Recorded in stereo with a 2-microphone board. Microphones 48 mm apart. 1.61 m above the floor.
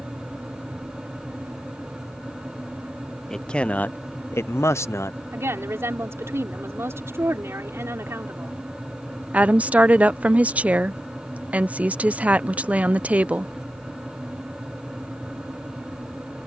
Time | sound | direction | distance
3.3 | a man speaking | 10° left (ahead or behind) | ?
5.3 | a woman speaking | 70° right (ahead or behind) | ?
9.3 | a woman speaking | 30° right (ahead or behind) | ?